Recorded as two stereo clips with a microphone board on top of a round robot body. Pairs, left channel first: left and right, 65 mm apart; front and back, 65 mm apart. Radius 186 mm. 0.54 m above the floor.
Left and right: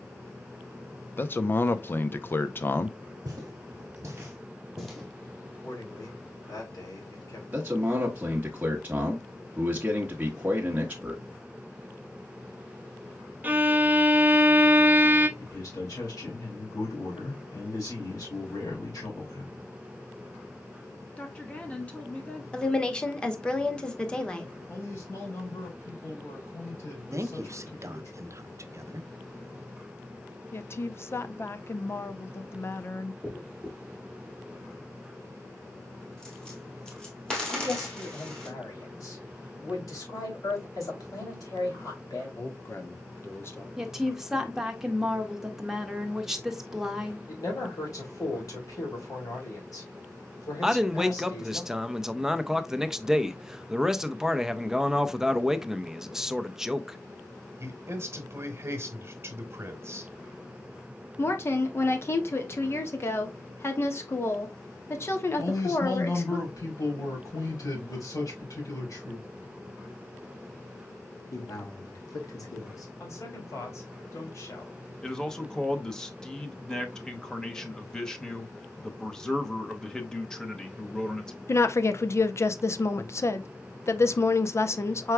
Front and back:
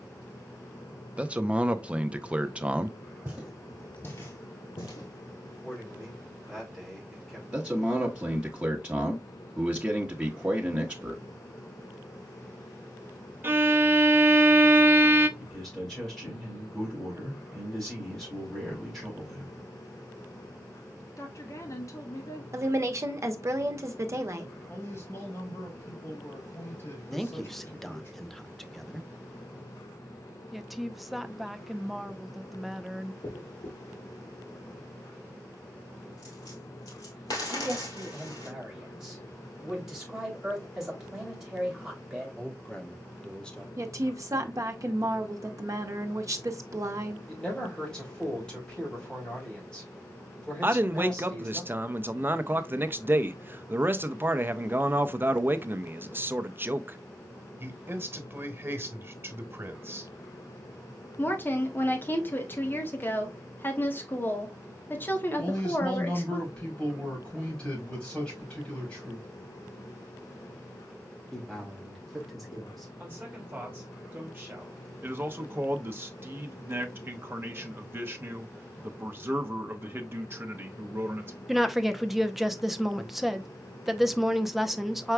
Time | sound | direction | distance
1.2 | a man speaking | 120° left | 0.7 m
3.2 | footsteps | 115° right | 1.2 m
5.5 | a man speaking | 90° left | 2.5 m
7.5 | a man speaking | 130° right | 1.1 m
13.4 | a violin | 140° right | 0.8 m
15.4 | a man speaking | 85° left | 2.5 m
21.2 | a woman speaking | 25° left | 1.6 m
22.5 | a woman speaking | 160° left | 1.1 m
24.7 | a man speaking | 50° left | 4 m
27.1 | a man speaking | 85° right | 0.9 m
30.5 | a woman speaking | 95° left | 0.7 m
33.2 | a dropped coin | 10° left | 1.8 m
37.5 | a man speaking | 100° left | 3 m
42.4 | a man speaking | 70° left | 1.5 m
43.8 | a woman speaking | 170° right | 1.0 m
47.3 | a man speaking | 75° left | 3.5 m
50.6 | a man speaking | 165° right | 0.7 m
57.6 | a man speaking | 135° right | 1.3 m
61.2 | a woman speaking | 50° left | 1.4 m
65.4 | a man speaking | 75° left | 4 m
71.3 | a man speaking | 90° left | 1.8 m
73.0 | a man speaking | 125° left | 2 m
75.0 | a man speaking | 160° left | 0.9 m
81.5 | a woman speaking | 95° left | 0.8 m